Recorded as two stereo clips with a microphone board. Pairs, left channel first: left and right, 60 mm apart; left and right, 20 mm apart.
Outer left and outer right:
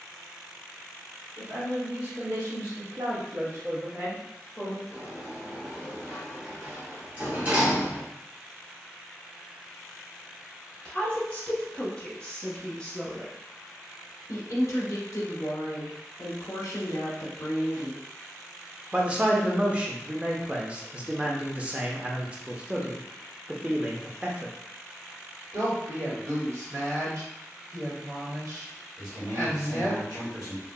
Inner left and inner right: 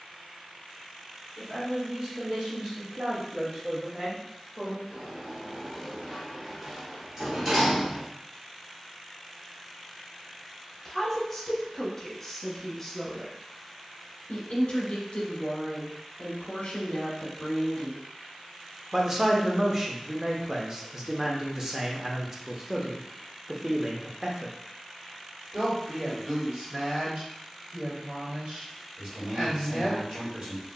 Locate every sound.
1.4 s a woman speaking: 50° right (ahead or behind), 1.6 m; by 4.8 s centre (ahead or behind), 1.1 m
4.9 s a sliding door: 25° right (ahead or behind), 0.9 m
10.8 s a woman speaking: 15° left (ahead or behind), 1.0 m
14.3 s a woman speaking: 65° left (ahead or behind), 0.9 m
18.9 s a man speaking: 20° right (ahead or behind), 0.5 m
25.5 s a woman speaking: 70° right (ahead or behind), 1.7 m
29.0 s a man speaking: 80° right, 1.7 m